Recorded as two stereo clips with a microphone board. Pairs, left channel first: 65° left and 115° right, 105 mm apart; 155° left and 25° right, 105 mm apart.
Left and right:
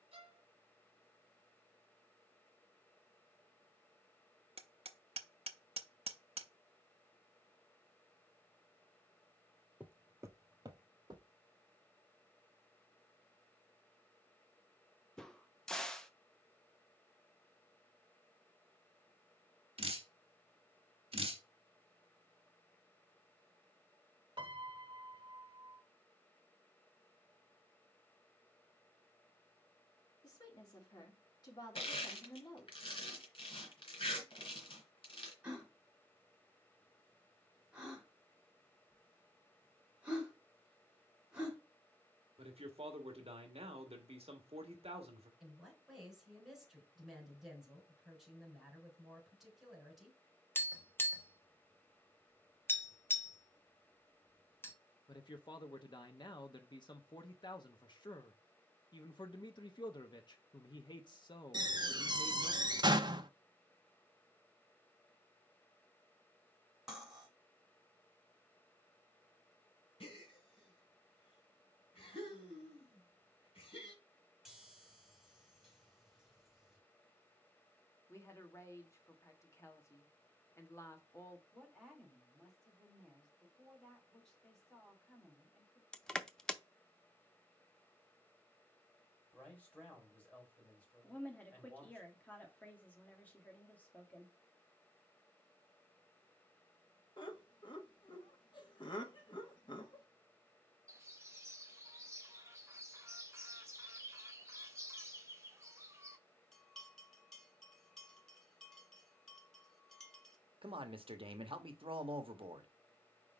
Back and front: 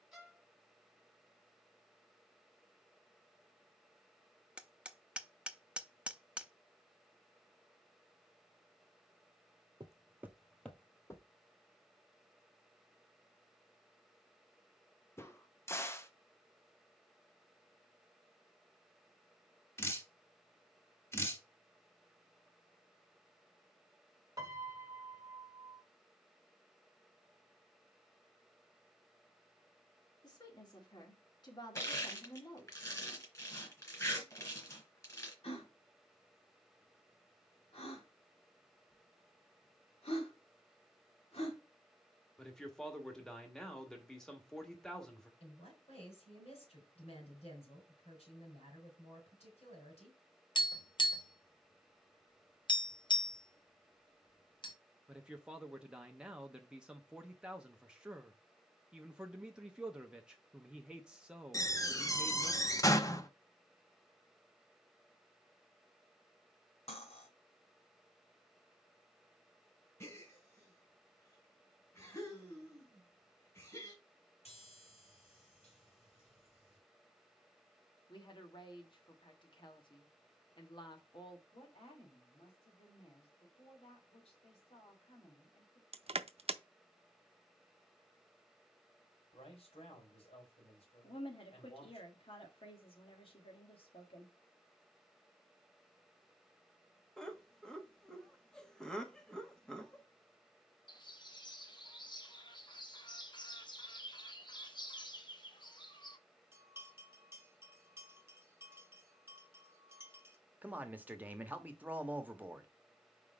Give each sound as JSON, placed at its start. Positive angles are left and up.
{"t": 0.1, "sound": "a violin", "azimuth_deg": -110, "distance_m": 1.8}
{"t": 4.6, "sound": "hammering", "azimuth_deg": -100, "distance_m": 0.6}
{"t": 9.8, "sound": "footsteps", "azimuth_deg": -40, "distance_m": 1.0}
{"t": 15.2, "sound": "a crack", "azimuth_deg": 145, "distance_m": 0.7}
{"t": 19.8, "sound": "dripping", "azimuth_deg": -135, "distance_m": 1.5}
{"t": 24.4, "sound": "a piano", "azimuth_deg": -75, "distance_m": 0.9}
{"t": 30.2, "sound": "a woman speaking", "azimuth_deg": 115, "distance_m": 2.5}
{"t": 31.8, "sound": "crushing", "azimuth_deg": 100, "distance_m": 2.5}
{"t": 35.4, "sound": "a gasp", "azimuth_deg": 170, "distance_m": 2.5}
{"t": 42.4, "sound": "a man speaking", "azimuth_deg": -115, "distance_m": 1.4}
{"t": 45.4, "sound": "a woman speaking", "azimuth_deg": 160, "distance_m": 4.0}
{"t": 50.5, "sound": "tapping", "azimuth_deg": 130, "distance_m": 0.9}
{"t": 55.1, "sound": "a man speaking", "azimuth_deg": 55, "distance_m": 0.7}
{"t": 61.5, "sound": "a door slam", "azimuth_deg": -150, "distance_m": 0.7}
{"t": 66.9, "sound": "cutlery clinking", "azimuth_deg": 165, "distance_m": 2.5}
{"t": 70.0, "sound": "a gasp", "azimuth_deg": 95, "distance_m": 2.5}
{"t": 74.5, "sound": "a chime", "azimuth_deg": 160, "distance_m": 3.5}
{"t": 78.1, "sound": "a woman speaking", "azimuth_deg": 125, "distance_m": 1.3}
{"t": 81.5, "sound": "a woman speaking", "azimuth_deg": 150, "distance_m": 3.0}
{"t": 85.9, "sound": "crushing", "azimuth_deg": -15, "distance_m": 0.5}
{"t": 89.3, "sound": "a man speaking", "azimuth_deg": 140, "distance_m": 3.5}
{"t": 91.0, "sound": "a woman speaking", "azimuth_deg": 140, "distance_m": 1.4}
{"t": 97.2, "sound": "laughter", "azimuth_deg": 75, "distance_m": 1.3}
{"t": 100.9, "sound": "a bird", "azimuth_deg": -170, "distance_m": 0.9}
{"t": 106.5, "sound": "a bell", "azimuth_deg": -10, "distance_m": 0.9}
{"t": 110.6, "sound": "a man speaking", "azimuth_deg": -95, "distance_m": 1.0}